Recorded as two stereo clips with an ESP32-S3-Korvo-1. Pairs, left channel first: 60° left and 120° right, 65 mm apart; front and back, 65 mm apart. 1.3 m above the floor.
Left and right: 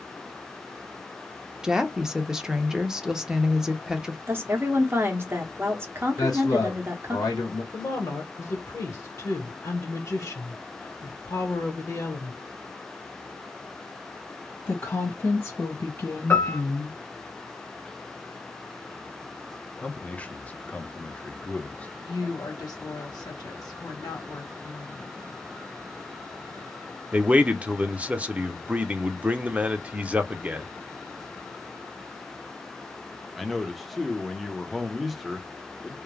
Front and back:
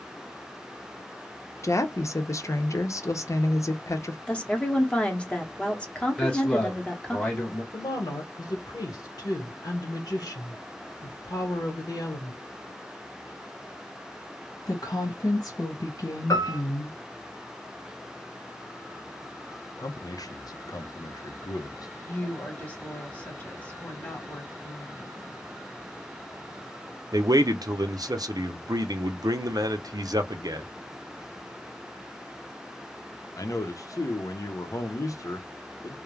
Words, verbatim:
Kathy, said the stranger, still standing as if petrified. Thus everyone finds that, whilst comprehended right. under that com- oh, I don't know. Brahma is a priest, too, and a magician, with power over the element. The conference will begin in... Combinations of complementary goods. You are disloyal subjects who are not worth the They waited till the necessity of breathing would bring the manatees up again. I noticed, too, when you were home Easter,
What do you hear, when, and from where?
1.6 s a woman speaking: 40° right, 0.6 m
4.3 s a woman speaking: 70° right, 0.7 m
6.2 s a man speaking: 70° left, 1.2 m
7.7 s a woman speaking: 15° left, 1.1 m
14.7 s a woman speaking: 15° left, 1.3 m
16.3 s a piano: 20° left, 1.3 m
19.8 s a man speaking: 5° right, 0.5 m
22.0 s a woman speaking: 65° left, 1.1 m
27.1 s a man speaking: 170° left, 0.6 m
33.4 s a man speaking: 30° right, 0.6 m